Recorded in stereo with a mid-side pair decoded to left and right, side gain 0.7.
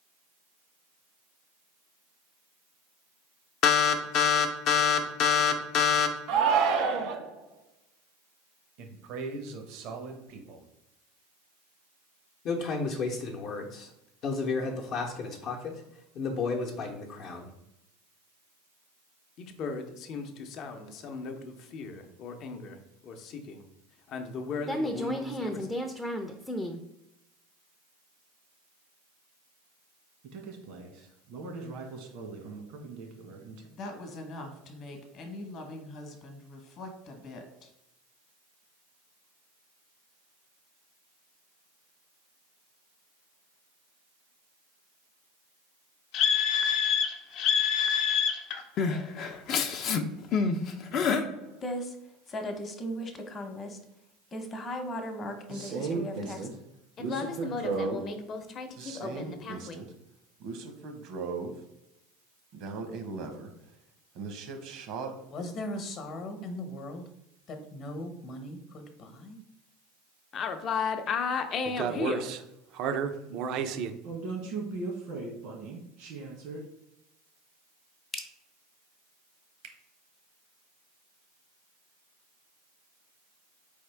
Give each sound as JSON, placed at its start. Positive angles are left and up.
{"t": 3.6, "sound": "an alarm", "azimuth_deg": 55, "distance_m": 0.7}
{"t": 6.3, "sound": "a shout", "azimuth_deg": -60, "distance_m": 1.1}
{"t": 8.8, "sound": "a man speaking", "azimuth_deg": -65, "distance_m": 0.9}
{"t": 12.4, "sound": "a man speaking", "azimuth_deg": 55, "distance_m": 0.7}
{"t": 19.4, "sound": "a man speaking", "azimuth_deg": 50, "distance_m": 0.6}
{"t": 24.7, "sound": "a woman speaking", "azimuth_deg": 10, "distance_m": 0.5}
{"t": 30.2, "sound": "a man speaking", "azimuth_deg": -65, "distance_m": 1.3}
{"t": 33.8, "sound": "a woman speaking", "azimuth_deg": 45, "distance_m": 1.1}
{"t": 46.1, "sound": "a scream", "azimuth_deg": 55, "distance_m": 0.7}
{"t": 48.8, "sound": "crying", "azimuth_deg": 50, "distance_m": 0.5}
{"t": 51.6, "sound": "a woman speaking", "azimuth_deg": 30, "distance_m": 0.8}
{"t": 55.5, "sound": "a man speaking", "azimuth_deg": -70, "distance_m": 1.5}
{"t": 57.0, "sound": "a woman speaking", "azimuth_deg": 45, "distance_m": 0.8}
{"t": 58.8, "sound": "a man speaking", "azimuth_deg": -60, "distance_m": 1.0}
{"t": 65.3, "sound": "a woman speaking", "azimuth_deg": 50, "distance_m": 1.0}
{"t": 70.3, "sound": "a woman speaking", "azimuth_deg": 45, "distance_m": 0.6}
{"t": 71.7, "sound": "a man speaking", "azimuth_deg": -55, "distance_m": 0.6}
{"t": 74.0, "sound": "a woman speaking", "azimuth_deg": -65, "distance_m": 1.4}
{"t": 78.1, "sound": "dripping", "azimuth_deg": 20, "distance_m": 0.6}
{"t": 79.6, "sound": "a finger snap", "azimuth_deg": -65, "distance_m": 1.0}